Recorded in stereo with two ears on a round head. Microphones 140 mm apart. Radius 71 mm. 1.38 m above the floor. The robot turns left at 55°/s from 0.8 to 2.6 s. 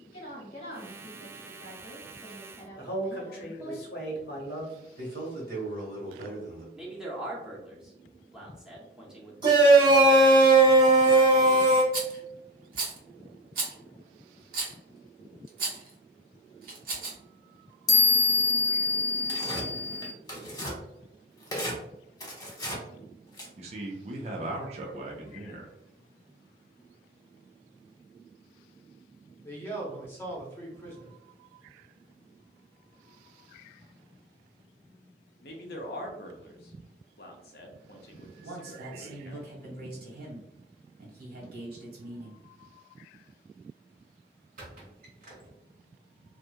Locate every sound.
0.1 s a woman speaking: 105° left, 1.3 m; by 3.8 s 5° left, 1.3 m
2.8 s a man speaking: 65° left (ahead or behind), 1.0 m
5.0 s a man speaking: 70° right (ahead or behind), 1.5 m
6.8 s a man speaking: 5° right (ahead or behind), 0.8 m
9.4 s a shout: 30° right (ahead or behind), 1.2 m
11.9 s a rattle: 60° right (ahead or behind), 1.0 m
17.9 s a chime: 25° left (ahead or behind), 0.5 m
19.3 s tearing paper: 25° left (ahead or behind), 0.9 m
23.6 s a man speaking: 40° right (ahead or behind), 0.6 m
29.4 s a man speaking: 15° left (ahead or behind), 0.7 m
35.4 s a man speaking: 65° left (ahead or behind), 0.6 m
38.4 s a man speaking: 70° right (ahead or behind), 1.6 m
44.6 s a squeak: 55° right (ahead or behind), 1.8 m